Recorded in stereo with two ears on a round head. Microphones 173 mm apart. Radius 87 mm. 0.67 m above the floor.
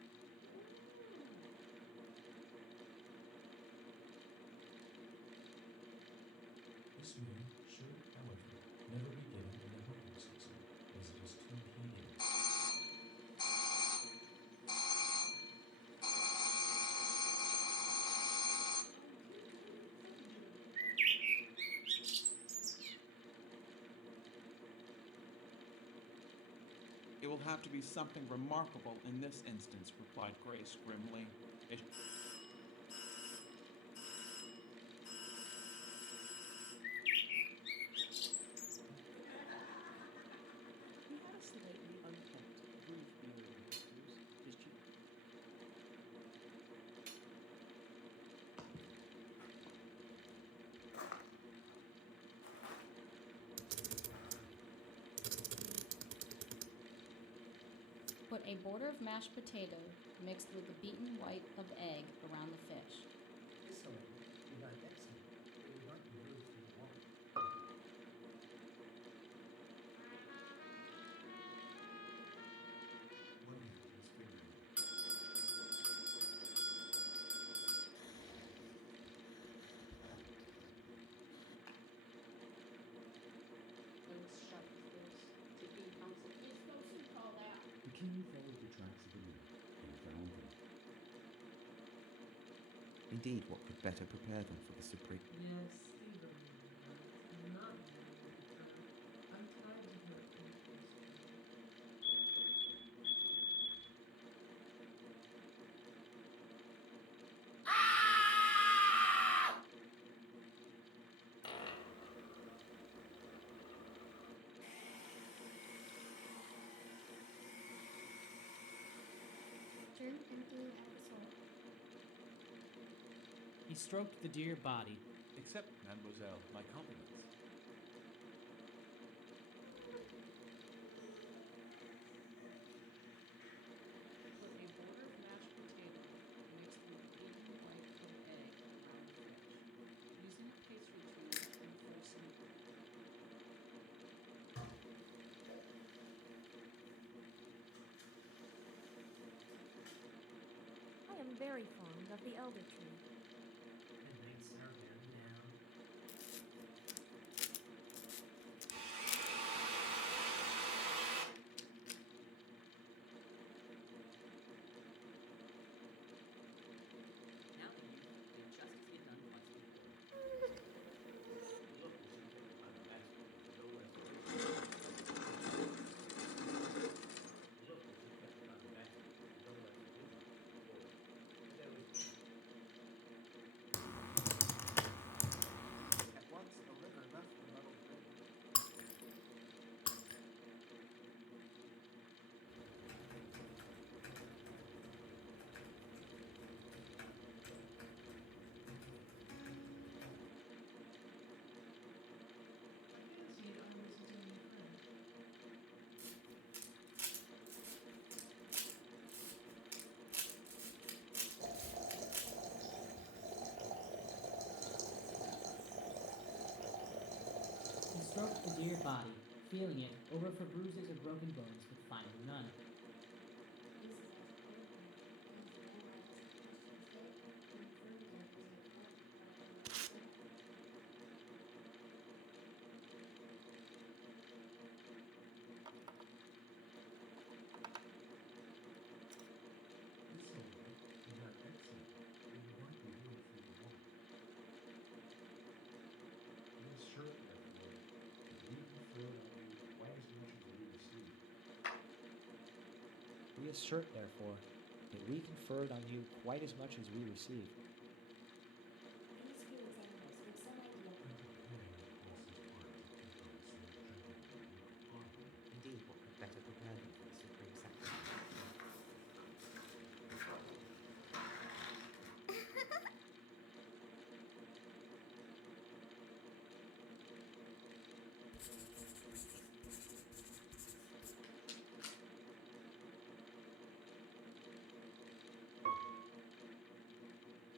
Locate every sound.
0.4 s a cat meowing: 60° left (ahead or behind), 3.5 m; by 1.5 s 65° left (ahead or behind), 4.5 m
7.0 s a man speaking: 30° left (ahead or behind), 2.5 m
12.2 s a doorbell: 25° left (ahead or behind), 1.2 m
18.9 s a woman speaking: 45° left (ahead or behind), 4.5 m
20.8 s a bird: 40° right (ahead or behind), 1.2 m
27.2 s a woman speaking: 35° left (ahead or behind), 0.7 m
31.9 s a doorbell: 75° left (ahead or behind), 6 m
36.8 s a bird: 60° left (ahead or behind), 0.9 m
38.9 s laughter: 45° left (ahead or behind), 6 m
41.1 s a woman speaking: 30° right (ahead or behind), 0.9 m
43.7 s hammering: 45° right (ahead or behind), 1.9 m
48.6 s footsteps: 5° right (ahead or behind), 2.5 m; by 54.6 s 50° left (ahead or behind), 4.5 m
53.6 s a camera shutter: 70° right (ahead or behind), 0.8 m
58.3 s a woman speaking: 30° left (ahead or behind), 1.0 m
63.6 s a man speaking: 15° right (ahead or behind), 3 m
67.4 s a piano: 20° right (ahead or behind), 1.2 m
70.0 s a trumpet: 55° left (ahead or behind), 4.5 m
73.4 s a man speaking: 65° left (ahead or behind), 2.5 m
74.8 s a bell: 5° right (ahead or behind), 1.3 m
78.0 s whispering: 20° left (ahead or behind), 0.7 m
81.7 s a clap: 15° left (ahead or behind), 2.5 m
84.1 s a woman speaking: centre (ahead or behind), 1.3 m
86.4 s a woman speaking: 30° right (ahead or behind), 1.8 m
87.8 s a man speaking: 35° right (ahead or behind), 1.0 m
93.1 s a man speaking: 35° right (ahead or behind), 0.5 m
95.3 s a woman speaking: 60° left (ahead or behind), 4 m
102.0 s a fire alarm: 75° left (ahead or behind), 6.5 m
107.7 s a scream: 5° left (ahead or behind), 3 m
111.4 s a dropped coin: 25° left (ahead or behind), 1.0 m
114.6 s a hair dryer: 45° left (ahead or behind), 3.5 m
120.0 s a woman speaking: 40° right (ahead or behind), 1.4 m
123.7 s a man speaking: 35° left (ahead or behind), 0.5 m
125.4 s a man speaking: 10° right (ahead or behind), 0.8 m
129.6 s laughter: 60° left (ahead or behind), 1.7 m
134.4 s a woman speaking: 50° right (ahead or behind), 1.1 m
141.3 s chewing: 50° left (ahead or behind), 0.8 m
144.6 s dishes clattering: 55° left (ahead or behind), 5.5 m
151.1 s a woman speaking: 10° right (ahead or behind), 0.6 m
154.0 s a man speaking: 80° right, 4.5 m
156.1 s a camera shutter: 65° left (ahead or behind), 0.7 m
158.7 s a drill: 30° right (ahead or behind), 4 m
161.3 s a rattle: 40° left (ahead or behind), 0.7 m
167.6 s a man speaking: 50° left (ahead or behind), 1.6 m
170.1 s laughter: 45° right (ahead or behind), 0.9 m
171.7 s a man speaking: 25° right (ahead or behind), 3 m
173.9 s crushing: 60° left (ahead or behind), 0.8 m
177.6 s a man speaking: 10° left (ahead or behind), 3.5 m
181.9 s a bird: 60° left (ahead or behind), 2 m
183.7 s typing on a keyboard: 10° left (ahead or behind), 0.8 m
186.2 s a man speaking: 15° right (ahead or behind), 1.5 m
188.6 s breaking glass: 25° left (ahead or behind), 1.0 m
192.5 s typing on a keyboard: 80° left, 5 m
199.3 s a guitar: 70° left (ahead or behind), 1.7 m
202.9 s a woman speaking: 75° left (ahead or behind), 6 m
206.0 s a camera shutter: 10° right (ahead or behind), 2.5 m
211.4 s boiling: 40° right (ahead or behind), 2.5 m
217.9 s a man speaking: 25° left (ahead or behind), 1.1 m
223.8 s a woman speaking: 45° left (ahead or behind), 4.5 m
229.7 s tape being pulled: 75° right (ahead or behind), 0.7 m
235.7 s a running tap: 20° right (ahead or behind), 0.6 m
240.1 s a man speaking: 10° right (ahead or behind), 3.5 m
246.6 s a man speaking: 75° left (ahead or behind), 4.5 m
251.6 s a clap: 60° left (ahead or behind), 2.5 m
253.4 s a man speaking: 30° right (ahead or behind), 0.6 m
259.1 s a woman speaking: 40° left (ahead or behind), 4 m
261.0 s a man speaking: 80° left, 6.5 m
265.5 s a man speaking: 5° right (ahead or behind), 1.5 m
267.6 s tearing paper: 70° left (ahead or behind), 3 m
272.3 s a giggle: 65° left (ahead or behind), 0.7 m
278.3 s writing: 75° left (ahead or behind), 1.3 m
281.2 s a rattle: 75° left (ahead or behind), 4 m
285.6 s a piano: 40° right (ahead or behind), 1.1 m